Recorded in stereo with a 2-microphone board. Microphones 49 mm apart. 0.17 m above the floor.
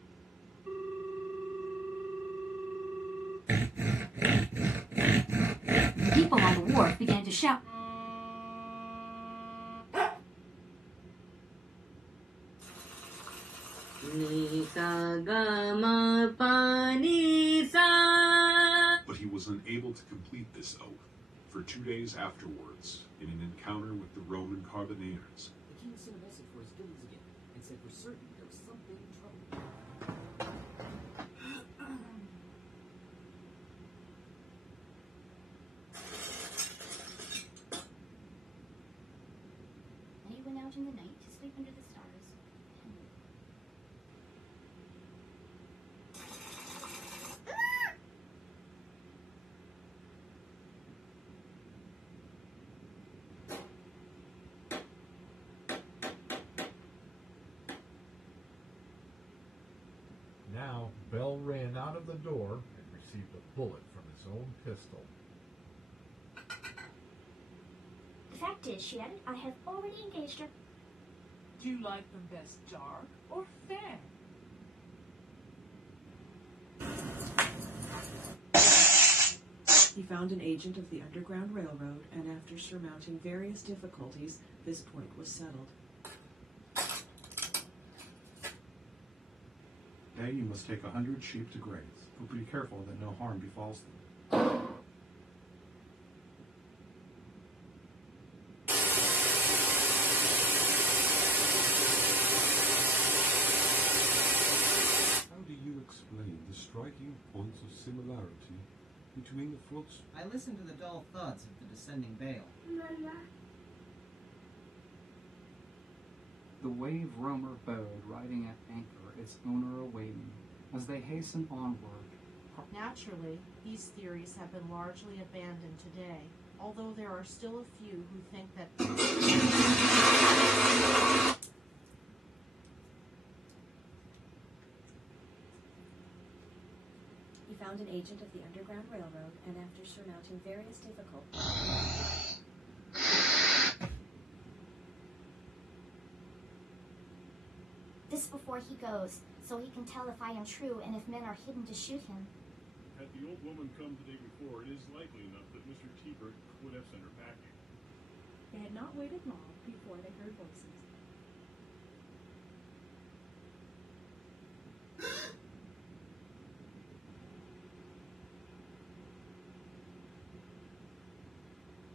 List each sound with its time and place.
0.7 s a ringtone: 30° right (ahead or behind), 1.3 m
3.5 s sawing: 50° right (ahead or behind), 0.6 m
6.1 s a woman speaking: 10° left (ahead or behind), 1.3 m
7.6 s a violin: 5° left (ahead or behind), 1.3 m
9.9 s a dog barking: 20° right (ahead or behind), 1.0 m
12.6 s boiling: 40° left (ahead or behind), 1.1 m
14.0 s singing: centre (ahead or behind), 1.2 m
19.1 s a man speaking: 15° right (ahead or behind), 1.6 m
25.7 s a man speaking: 10° left (ahead or behind), 1.4 m
29.5 s footsteps: 25° right (ahead or behind), 0.5 m; by 31.2 s 75° right (ahead or behind), 0.9 m
31.4 s throat clearing: 5° left (ahead or behind), 2 m
35.9 s dishes clattering: 50° right (ahead or behind), 1.3 m
40.2 s a woman speaking: 15° right (ahead or behind), 1.7 m
46.1 s boiling: centre (ahead or behind), 1.2 m
47.5 s a baby crying: 15° right (ahead or behind), 0.7 m
53.5 s a gunshot: 55° left (ahead or behind), 0.7 m
60.5 s a man speaking: 45° left (ahead or behind), 1.4 m
66.4 s dishes clattering: 15° left (ahead or behind), 1.4 m
68.3 s a woman speaking: 25° right (ahead or behind), 1.3 m
71.6 s a woman speaking: 35° left (ahead or behind), 1.3 m
76.8 s ticking: 55° right (ahead or behind), 0.7 m
78.5 s breaking glass: 60° right (ahead or behind), 1.6 m
80.0 s a woman speaking: 30° right (ahead or behind), 1.7 m
86.0 s crushing: 65° right (ahead or behind), 0.9 m
90.1 s a man speaking: 35° right (ahead or behind), 1.3 m
94.3 s an explosion: centre (ahead or behind), 0.9 m
98.7 s a hiss: 50° right (ahead or behind), 1.1 m
105.3 s a man speaking: 30° left (ahead or behind), 1.3 m
110.1 s a man speaking: 5° left (ahead or behind), 1.9 m
112.7 s a child speaking: 55° right (ahead or behind), 1.4 m
116.6 s a man speaking: 30° right (ahead or behind), 1.3 m
122.7 s a woman speaking: 10° right (ahead or behind), 1.2 m
128.8 s a toilet flushing: 5° left (ahead or behind), 1.3 m
131.4 s a pop: 55° right (ahead or behind), 0.9 m
137.5 s a woman speaking: 30° right (ahead or behind), 1.7 m
141.3 s snoring: 10° right (ahead or behind), 1.7 m
143.8 s a thud: 30° right (ahead or behind), 0.9 m
148.1 s a woman speaking: 15° right (ahead or behind), 1.2 m
152.9 s a man speaking: 5° left (ahead or behind), 1.9 m
158.5 s a woman speaking: centre (ahead or behind), 1.3 m
165.0 s a gasp: 45° right (ahead or behind), 1.8 m